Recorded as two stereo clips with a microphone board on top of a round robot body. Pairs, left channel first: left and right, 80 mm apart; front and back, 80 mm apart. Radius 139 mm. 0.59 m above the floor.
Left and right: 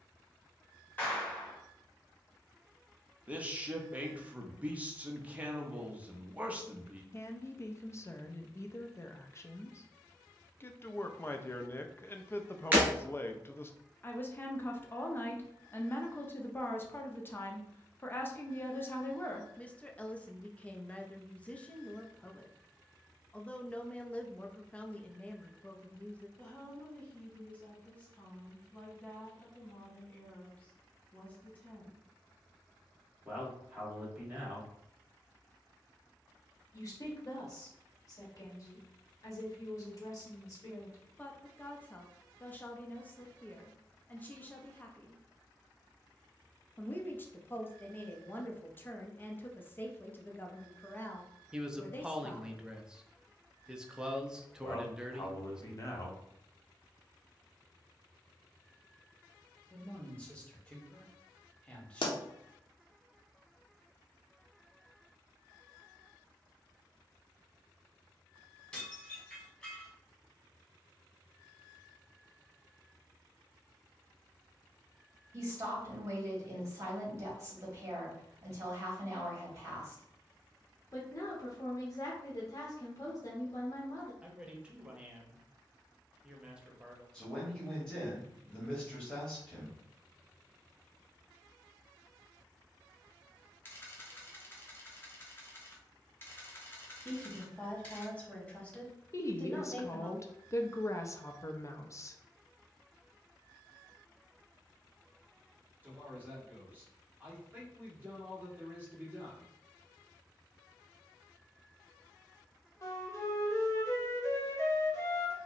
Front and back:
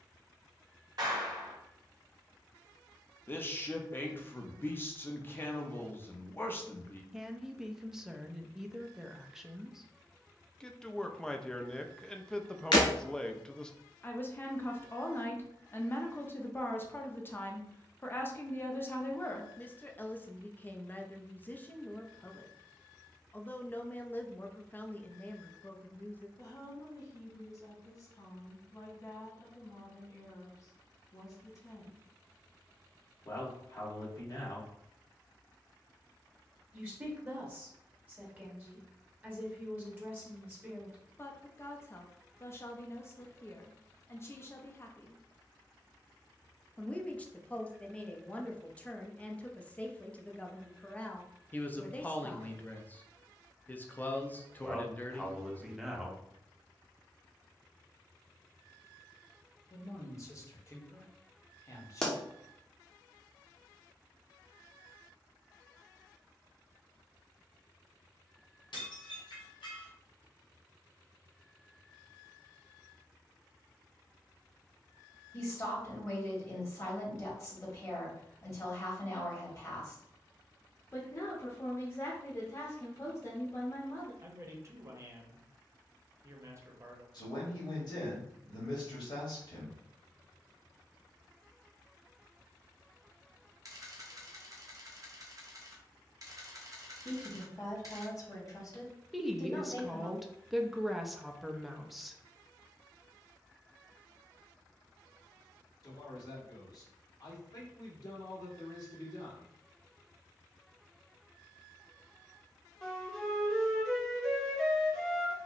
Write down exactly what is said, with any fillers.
This ship ain't for beasts and cannibals and worse than people. Can he be concerned in either of their actions? Get to work, my dear Nick, and fit the pony's leg to the... I was handcuffed all night and manacled to the bars part of the time for asking the others how they were. Mister Ellison became neither musician nor poet, although no man lived more profoundly enamored both of music. The home of the Hebrews at this time, like that of the modern Arabs, was the tent. Well, how will it be now? You speak thus, said Genji, as if he was addressing the spirit. But with God's help, there shall be no slip here, and she shall be happy. When we reached the post, they made a wonderful turn and took us safely to the government corral. He was appallingly dressed. His clothes, torn well, and dirty. How will it be now? Good morning, Sister Cooper. And He stopped and waited in the silent depths of the pear until half an hour had passed. But now perform exactly the task imposed on you by my mother. I'm ready too, I am. Your Master Bartle. So when he went in, the mistress asked him, He to whom five talents were entrusted? He did not is called the grasshopper mouse. So far as that goes, I think we've done all that there is to be done.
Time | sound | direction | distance
1.0 | a clap | 155° left | 1.7 m
3.3 | a man speaking | 35° right | 0.9 m
7.1 | a woman speaking | 100° left | 0.6 m
10.6 | a man speaking | 70° left | 0.6 m
12.7 | breaking glass | 25° right | 1.0 m
14.0 | a woman speaking | 45° left | 0.9 m
19.6 | a woman speaking | 35° left | 0.7 m
26.4 | a woman speaking | 25° left | 1.5 m
33.2 | a man speaking | 25° right | 1.8 m
36.7 | a woman speaking | 120° left | 1.6 m
41.2 | a woman speaking | 35° left | 0.7 m
46.8 | a woman speaking | 55° left | 0.8 m
51.5 | a man speaking | 20° right | 0.7 m
54.6 | a man speaking | 95° left | 1.1 m
59.7 | a man speaking | 20° left | 1.3 m
62.0 | a pop | 85° left | 0.7 m
68.7 | dishes clattering | 10° left | 1.5 m
75.3 | a woman speaking | 45° right | 1.9 m
80.9 | a woman speaking | 45° left | 0.9 m
84.2 | a man speaking | 160° right | 1.1 m
87.1 | a man speaking | 10° left | 1.3 m
93.7 | a camera shutter | 150° left | 1.1 m
97.0 | a woman speaking | 20° left | 1.5 m
99.1 | a woman speaking | 90° left | 0.7 m
105.8 | a man speaking | 25° right | 1.9 m
112.8 | a flute | 85° left | 1.2 m